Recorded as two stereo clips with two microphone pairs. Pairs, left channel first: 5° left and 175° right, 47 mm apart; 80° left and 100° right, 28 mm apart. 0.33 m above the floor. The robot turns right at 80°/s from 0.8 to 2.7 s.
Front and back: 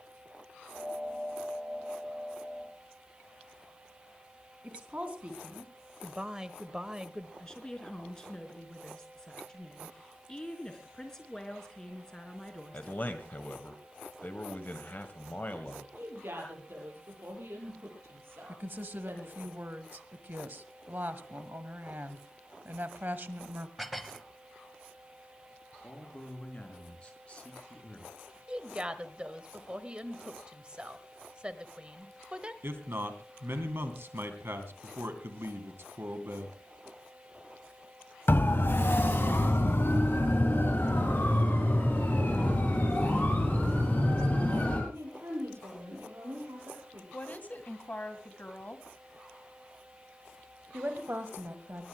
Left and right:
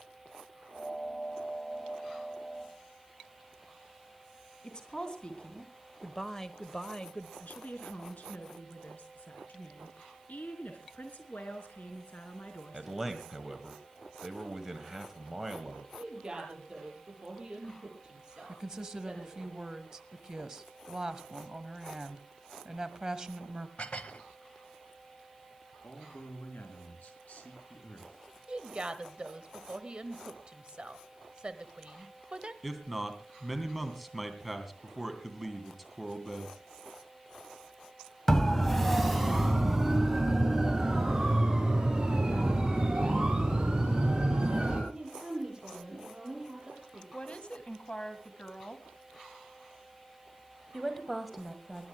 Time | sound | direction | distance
4.6 | a woman speaking | 130° left | 3.5 m
6.0 | a man speaking | 135° left | 1.0 m
7.4 | a woman speaking | 85° left | 4 m
12.7 | a man speaking | 30° right | 1.8 m
15.9 | a woman speaking | 150° right | 7.5 m
18.5 | a woman speaking | 155° right | 1.5 m
23.8 | dishes clattering | 100° left | 1.3 m
25.8 | a man speaking | 70° left | 4.5 m
28.5 | a woman speaking | 120° right | 1.5 m
32.6 | a man speaking | 170° left | 2.5 m
38.3 | a siren | 10° left | 2.5 m
44.9 | a woman speaking | 160° right | 9 m
47.1 | a woman speaking | 50° left | 2.5 m
50.7 | a woman speaking | 170° left | 2.0 m